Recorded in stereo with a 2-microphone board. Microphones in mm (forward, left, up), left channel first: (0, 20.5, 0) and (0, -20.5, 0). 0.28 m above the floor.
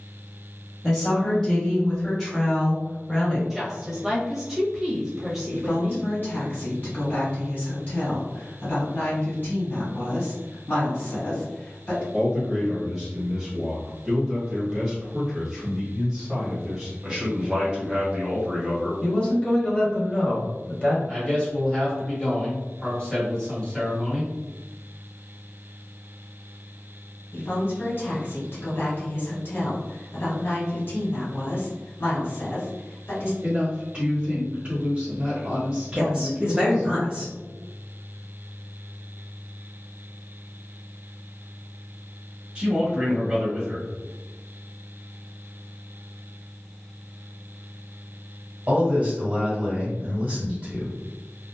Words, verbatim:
I saw her digging with her trowel round it just as like as two peas, Percy. He phones for a taxi to go back to his hotel. About nine fifteen that was, Miles says, but all the great artists in this walk build up their best portraits from the inside of their... I shouldn't like to have the altering of her. He wasn't going to let them know, but that... I guess we'll have to be going, Park said with some ceremony. He phones for a taxi to go back to his hotel. About nine fifteen that was, Miles says, but... Dis- Enough, do you think, to loosen that honest tongue yes, of yours? It's very nice. She won't bring her brother with her. All this the lad lay and listened to.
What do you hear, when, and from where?
0.8 s a woman speaking: 10° left (ahead or behind), 1.0 m
3.5 s a woman speaking: 5° right (ahead or behind), 1.0 m
5.5 s a woman speaking: 40° left (ahead or behind), 1.7 m
12.1 s a man speaking: 10° right (ahead or behind), 1.1 m
17.0 s a man speaking: 20° right (ahead or behind), 1.4 m
19.0 s a man speaking: 20° left (ahead or behind), 1.0 m
21.1 s a man speaking: 15° left (ahead or behind), 1.5 m
27.3 s a woman speaking: 55° left (ahead or behind), 1.6 m
33.4 s a woman speaking: 15° right (ahead or behind), 1.4 m
36.0 s a woman speaking: 25° right (ahead or behind), 1.6 m
42.5 s a man speaking: 20° right (ahead or behind), 1.3 m
48.7 s a man speaking: 35° right (ahead or behind), 1.7 m